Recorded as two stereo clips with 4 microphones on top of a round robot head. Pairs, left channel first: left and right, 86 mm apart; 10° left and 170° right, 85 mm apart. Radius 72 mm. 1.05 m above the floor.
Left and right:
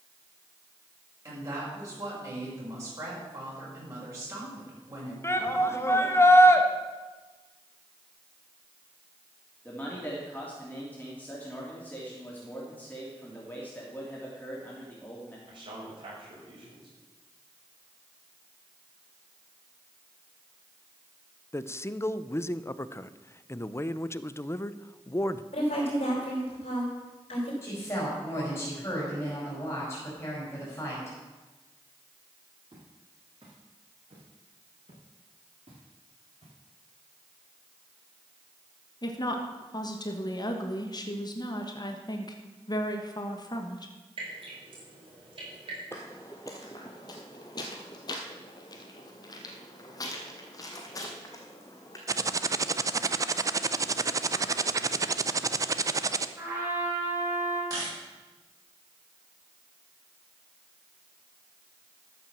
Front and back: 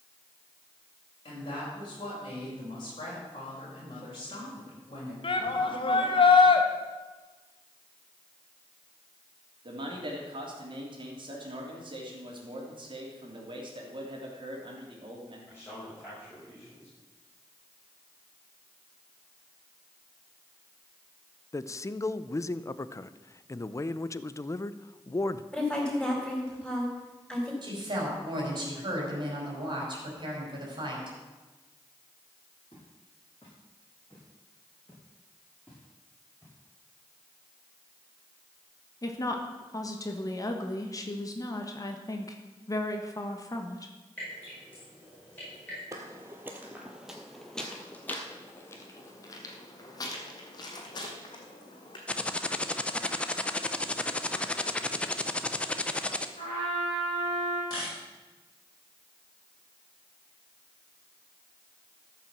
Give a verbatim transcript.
And that was what made the muskrat father and mother stop when it The money that it cost to maintain such an organization was more than saved from the waste that would have occurred under the old method. That single whizzing uppercut and the way in which it was delivered warned. But if I do that for you, Papa, I think she felt more than she heard the men on the watch preparing for the fight. If not positively ugly, she was not, I think, very far from it.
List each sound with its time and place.
1.2 s a woman speaking: 35° right, 6 m
5.2 s a shout: 30° left, 1.7 m
9.7 s a man speaking: 165° left, 3 m
15.5 s a man speaking: 60° right, 6.5 m
21.5 s a man speaking: 45° left, 0.6 m
25.5 s a woman speaking: 95° left, 4.5 m
27.6 s a woman speaking: 155° left, 5 m
32.7 s footsteps: 50° right, 4 m; by 36.5 s 75° right, 6 m
39.0 s a woman speaking: 55° left, 1.4 m
44.2 s dripping: 65° right, 5 m
45.9 s footsteps: 155° left, 1.3 m; by 52.0 s 40° left, 3 m
52.1 s typing on a keyboard: 60° right, 0.7 m
56.4 s a trumpet: 35° right, 5.5 m
57.7 s a camera shutter: 40° right, 7 m